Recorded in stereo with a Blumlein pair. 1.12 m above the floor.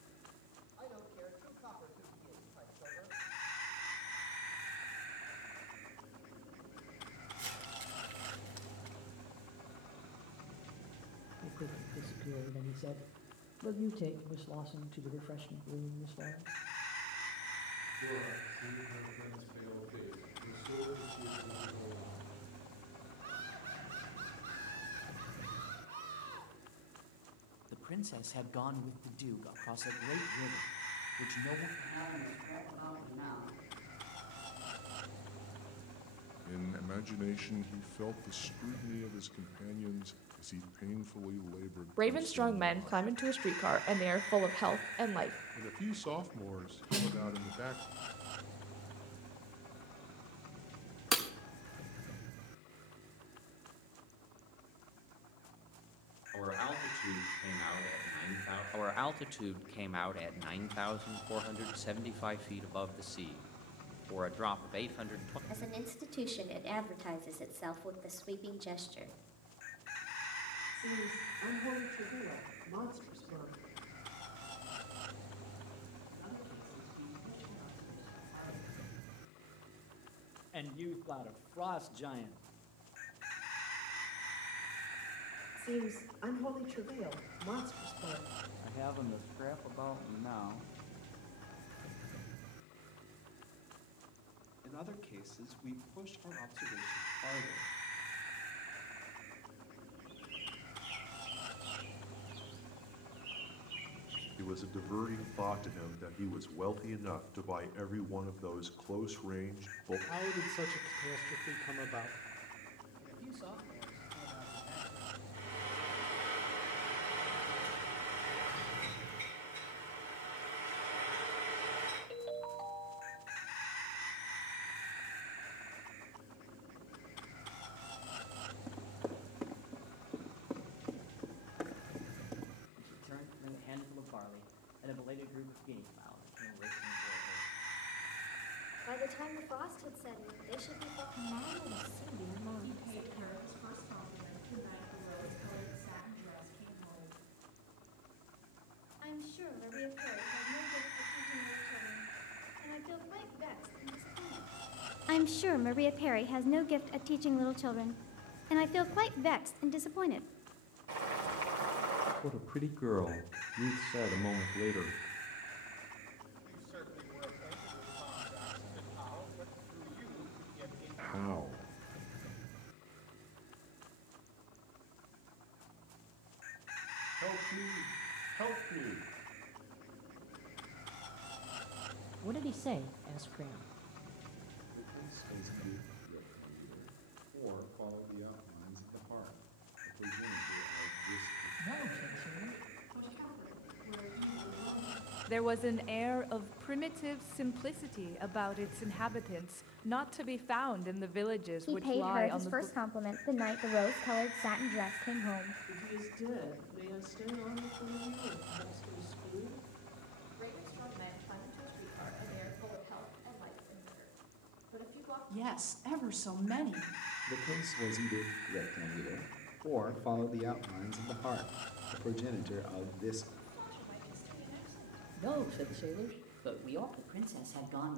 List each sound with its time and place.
0.8 s a man speaking: 40° right, 4.5 m
7.3 s crumpling: 55° right, 5.5 m
11.4 s a man speaking: 30° left, 1.1 m
18.0 s a man speaking: 70° right, 6.5 m
23.2 s laughter: 65° right, 7 m
27.7 s a man speaking: 60° left, 0.7 m
31.8 s a man speaking: 70° right, 7 m
36.5 s a man speaking: 30° left, 0.6 m
42.0 s a woman speaking: 25° right, 0.7 m
45.5 s a man speaking: 10° right, 0.9 m
46.9 s a snare drum: 45° right, 3.5 m
51.1 s breaking glass: 10° right, 1.5 m
56.3 s a man speaking: 55° left, 1.4 m
58.7 s a man speaking: 10° left, 0.9 m
65.5 s a woman speaking: 10° right, 1.7 m
70.7 s a woman speaking: 60° right, 2.5 m
76.1 s a man speaking: 65° right, 6.5 m
80.5 s a man speaking: 20° left, 1.0 m
85.6 s a woman speaking: 20° right, 3 m
88.6 s a man speaking: 50° left, 0.5 m
94.6 s a man speaking: 15° left, 1.7 m
99.9 s a bird: 45° right, 2.5 m
104.4 s a man speaking: 5° left, 1.2 m
110.1 s a man speaking: 5° left, 1.4 m
113.0 s a man speaking: 20° right, 3.5 m
115.3 s frying: 70° right, 5 m
122.1 s a ringtone: 5° right, 1.6 m
128.7 s running footsteps: 10° right, 3.5 m
132.8 s a man speaking: 50° left, 0.8 m
138.9 s a woman speaking: 30° left, 1.9 m
141.2 s a woman speaking: 10° right, 3.5 m
142.6 s a woman speaking: 65° right, 5.5 m
149.0 s a woman speaking: 60° left, 1.6 m
155.1 s a woman speaking: 40° left, 0.6 m
160.9 s boiling: 65° right, 4.5 m
162.2 s a man speaking: 10° left, 0.9 m
166.5 s a woman speaking: 25° right, 4 m
171.0 s a man speaking: 25° right, 0.5 m
177.2 s a man speaking: 55° right, 1.3 m
182.2 s a man speaking: 15° right, 0.5 m
184.7 s a man speaking: 70° right, 1.1 m
191.6 s a man speaking: 30° right, 4.5 m
192.9 s a woman speaking: 70° right, 7.5 m
195.3 s a woman speaking: 5° left, 0.7 m
201.7 s a woman speaking: 20° left, 0.5 m
205.7 s a woman speaking: 35° left, 1.8 m
210.4 s a woman speaking: 70° right, 4 m
215.3 s a woman speaking: 35° right, 1.6 m
217.3 s a man speaking: 20° left, 1.6 m
223.4 s a woman speaking: 65° right, 6.5 m
225.2 s a man speaking: 40° right, 1.3 m
227.0 s a man speaking: 60° right, 1.2 m